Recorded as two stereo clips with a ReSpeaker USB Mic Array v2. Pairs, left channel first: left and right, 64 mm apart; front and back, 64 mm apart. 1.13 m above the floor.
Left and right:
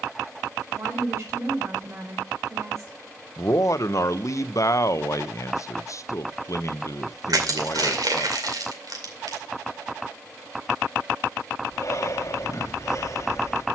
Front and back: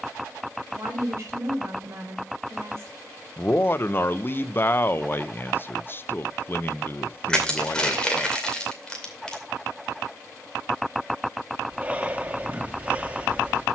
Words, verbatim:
Why do you wish to know about the matter? I asked. Rod on our lee bow, I answered, still clinging to the thin wire cup.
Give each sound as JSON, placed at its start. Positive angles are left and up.
{"t": 0.7, "sound": "a woman speaking", "azimuth_deg": -130, "distance_m": 4.5}
{"t": 3.4, "sound": "a man speaking", "azimuth_deg": 55, "distance_m": 0.6}
{"t": 7.3, "sound": "crushing", "azimuth_deg": -75, "distance_m": 2.5}
{"t": 11.7, "sound": "breathing", "azimuth_deg": 115, "distance_m": 1.1}